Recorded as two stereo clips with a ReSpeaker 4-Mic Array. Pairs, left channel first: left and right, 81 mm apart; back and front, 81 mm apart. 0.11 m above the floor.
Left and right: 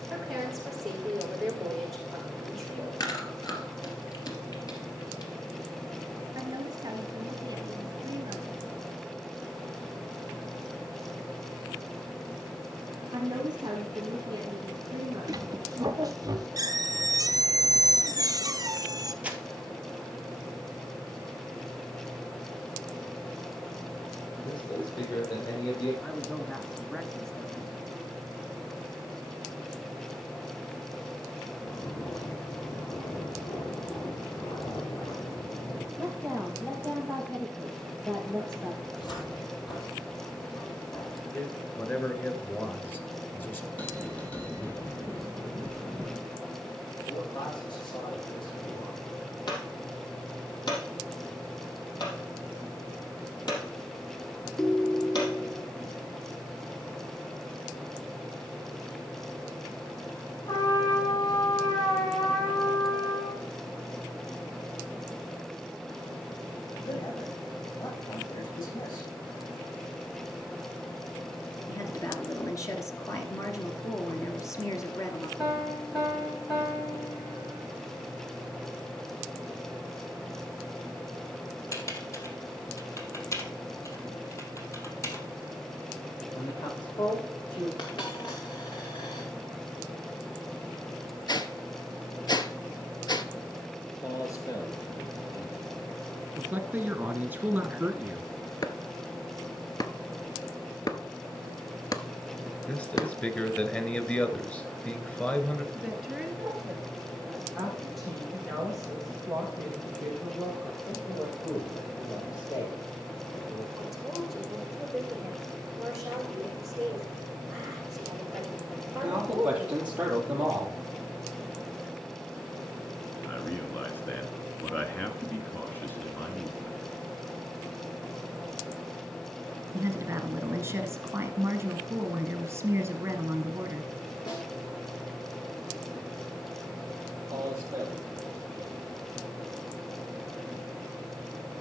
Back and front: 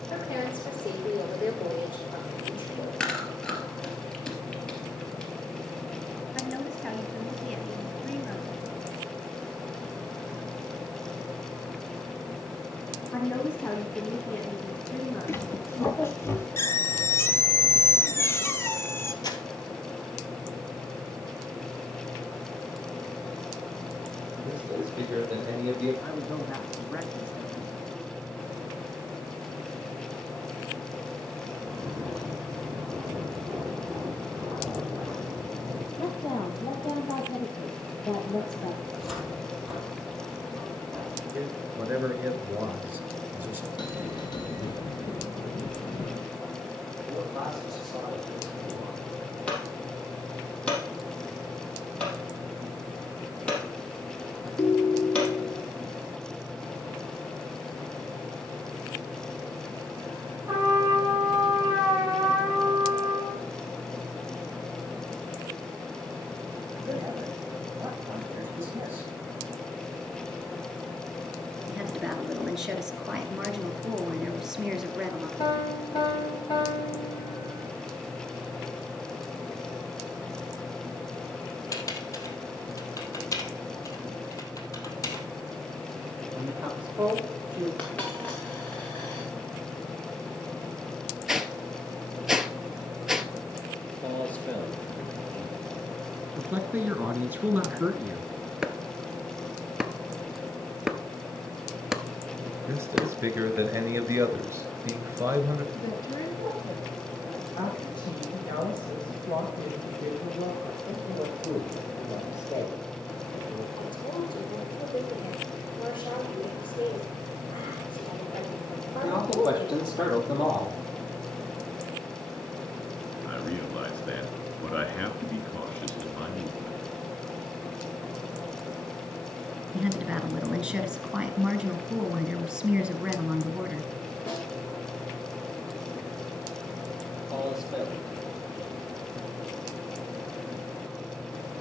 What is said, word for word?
Her parents were safely over their voyage from East Coast. I noticed how you use the ending three rounds. I noticed how you use the ending three rounds. Bigger than any of you. I will go back to breakfast. Let down, let down by meditation. That looks better. If whatever it was, just what class of society is it you want? Shed us a quiet marginal pool where there were smears of red on the floor. When the cup is full, you all is filled. The fact that your audience will not hurt you. This is bigger than any of the others, being five hundred. After seeing analysis, flock in favorable particular food in the United States. I told you what the business was out in the state. Powerful questions startled them all. I realize that, but I have to be cautious in my movement. He hunted about a little and showed us a quiet marginal pool where there were smears of red along the border. All is filled.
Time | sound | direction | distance
0.1 | a woman speaking | straight behind | 6 m
3.0 | chewing | 100° left | 2.5 m
6.3 | a woman speaking | 110° right | 2 m
13.1 | a woman speaking | 120° right | 3 m
15.3 | a squeak | 125° right | 0.7 m
19.2 | crumpling | 160° right | 1.4 m
24.4 | a man speaking | 70° left | 4 m
26.0 | a man speaking | 160° left | 1.1 m
31.5 | snoring | 80° left | 4.5 m
36.0 | a woman speaking | 165° left | 4.5 m
38.8 | a cupboard door | 85° left | 3 m
41.3 | a man speaking | 45° left | 1.6 m
43.8 | a bell | 160° left | 2 m
47.1 | a man speaking | 90° left | 7 m
49.5 | a clunk | 105° left | 4.5 m
54.6 | a ringtone | 165° left | 0.6 m
60.5 | a trumpet | 70° left | 7 m
66.8 | a man speaking | 65° left | 5.5 m
71.7 | a woman speaking | 85° left | 1.8 m
75.4 | a piano | 175° left | 5.5 m
81.7 | typing on a keyboard | 140° left | 2.0 m
86.3 | a man speaking | 70° left | 7 m
87.8 | a dropped coin | 110° left | 3 m
91.3 | a whoosh | 85° left | 0.8 m
93.8 | a man speaking | 115° left | 1.7 m
96.4 | a man speaking | 45° right | 1.2 m
98.6 | chopping | 80° left | 0.8 m
102.7 | a man speaking | 30° left | 1.3 m
105.7 | a woman speaking | 170° right | 2.5 m
107.5 | a woman speaking | straight behind | 5.5 m
110.8 | a man speaking | 125° left | 6 m
113.8 | a woman speaking | straight behind | 6.5 m
119.0 | a man speaking | 160° right | 4 m
123.2 | a man speaking | 125° left | 1.5 m
129.7 | a woman speaking | 70° right | 1.3 m
134.3 | a snare drum | 115° left | 3.5 m
137.1 | a man speaking | 145° right | 4 m